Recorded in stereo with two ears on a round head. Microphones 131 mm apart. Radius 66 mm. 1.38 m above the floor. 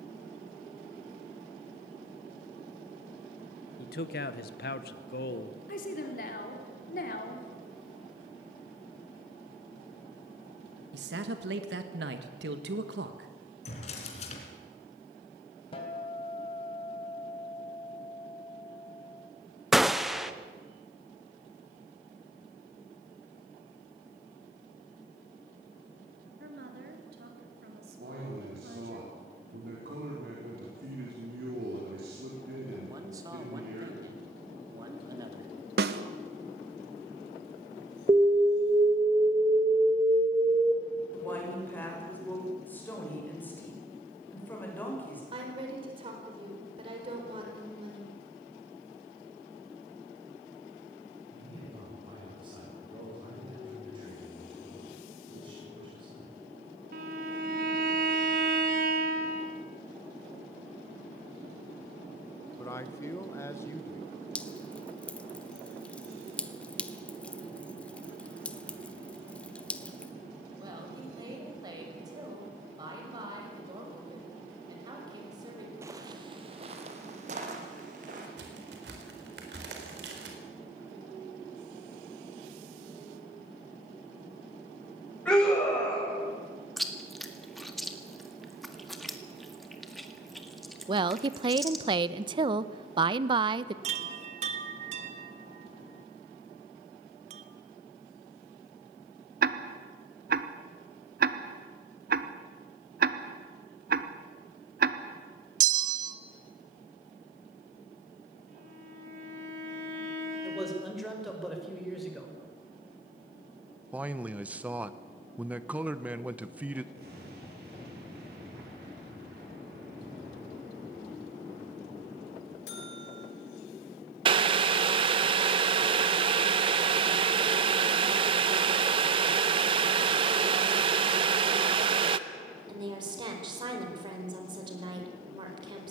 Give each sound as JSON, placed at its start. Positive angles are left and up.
{"t": 3.8, "sound": "a man speaking", "side_deg": 75, "distance_m": 1.0}
{"t": 5.7, "sound": "a woman speaking", "side_deg": 60, "distance_m": 3.5}
{"t": 10.9, "sound": "a man speaking", "side_deg": -85, "distance_m": 1.6}
{"t": 13.7, "sound": "a drawer", "side_deg": 50, "distance_m": 4.0}
{"t": 15.7, "sound": "a guitar", "side_deg": 40, "distance_m": 3.5}
{"t": 19.7, "sound": "a gunshot", "side_deg": 0, "distance_m": 0.8}
{"t": 26.4, "sound": "a woman speaking", "side_deg": -75, "distance_m": 4.0}
{"t": 28.0, "sound": "a man speaking", "side_deg": -70, "distance_m": 4.0}
{"t": 32.9, "sound": "a man speaking", "side_deg": -25, "distance_m": 3.0}
{"t": 35.8, "sound": "a snare drum", "side_deg": -80, "distance_m": 1.3}
{"t": 38.1, "sound": "an alarm", "side_deg": -25, "distance_m": 1.6}
{"t": 41.1, "sound": "a woman speaking", "side_deg": 15, "distance_m": 6.5}
{"t": 45.3, "sound": "a woman speaking", "side_deg": -35, "distance_m": 4.5}
{"t": 51.3, "sound": "a man speaking", "side_deg": -35, "distance_m": 8.0}
{"t": 56.9, "sound": "a violin", "side_deg": -65, "distance_m": 3.5}
{"t": 62.6, "sound": "a man speaking", "side_deg": 20, "distance_m": 1.2}
{"t": 64.3, "sound": "dripping", "side_deg": 10, "distance_m": 1.1}
{"t": 70.6, "sound": "a woman speaking", "side_deg": -30, "distance_m": 6.0}
{"t": 75.8, "sound": "footsteps", "side_deg": -20, "distance_m": 1.7}
{"t": 78.4, "sound": "a crack", "side_deg": -80, "distance_m": 4.0}
{"t": 85.2, "sound": "a scream", "side_deg": 10, "distance_m": 7.5}
{"t": 86.8, "sound": "chewing", "side_deg": 0, "distance_m": 1.9}
{"t": 90.9, "sound": "a woman speaking", "side_deg": -30, "distance_m": 0.7}
{"t": 93.8, "sound": "a chime", "side_deg": -45, "distance_m": 1.5}
{"t": 99.4, "sound": "ticking", "side_deg": -70, "distance_m": 1.0}
{"t": 105.6, "sound": "a bell", "side_deg": -55, "distance_m": 0.9}
{"t": 108.5, "sound": "a violin", "side_deg": -55, "distance_m": 8.0}
{"t": 110.4, "sound": "a man speaking", "side_deg": 0, "distance_m": 5.0}
{"t": 113.9, "sound": "a man speaking", "side_deg": -10, "distance_m": 1.0}
{"t": 116.9, "sound": "an explosion", "side_deg": -75, "distance_m": 6.5}
{"t": 122.7, "sound": "a buzzer", "side_deg": 85, "distance_m": 3.5}
{"t": 124.2, "sound": "boiling", "side_deg": -35, "distance_m": 0.7}
{"t": 132.7, "sound": "a woman speaking", "side_deg": -30, "distance_m": 4.5}